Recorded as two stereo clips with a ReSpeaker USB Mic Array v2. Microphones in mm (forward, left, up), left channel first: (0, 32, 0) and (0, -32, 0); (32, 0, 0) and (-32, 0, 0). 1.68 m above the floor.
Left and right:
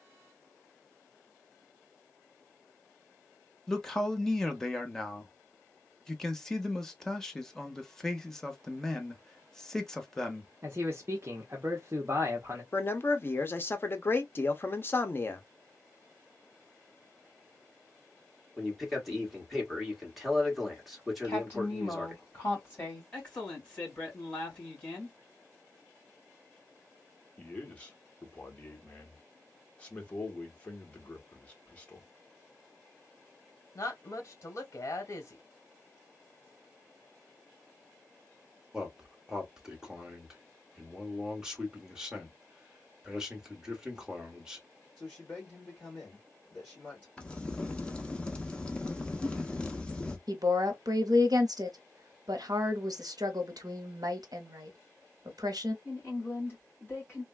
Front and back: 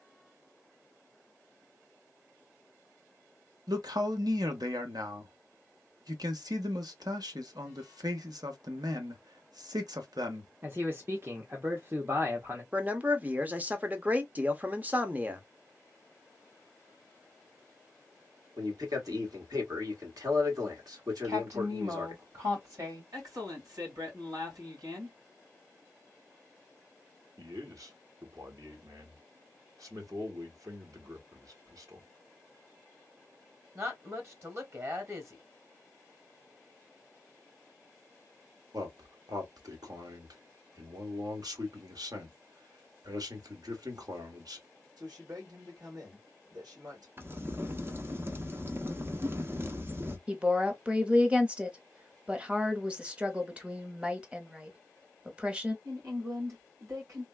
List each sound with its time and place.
3.7 s a man speaking: 170° left, 0.8 m
10.6 s a man speaking: 135° right, 0.7 m
12.7 s a man speaking: 125° left, 0.6 m
18.6 s a man speaking: straight behind, 1.5 m
21.2 s a woman speaking: 145° left, 2.5 m
23.1 s a man speaking: 160° left, 2.5 m
27.4 s a man speaking: 155° left, 1.2 m
33.8 s a woman speaking: 135° left, 1.3 m
38.7 s a man speaking: 170° right, 1.3 m
45.0 s a man speaking: 165° left, 2 m
47.2 s a crack: 155° left, 0.6 m
50.3 s a woman speaking: 105° right, 0.9 m
55.9 s a woman speaking: 145° left, 2 m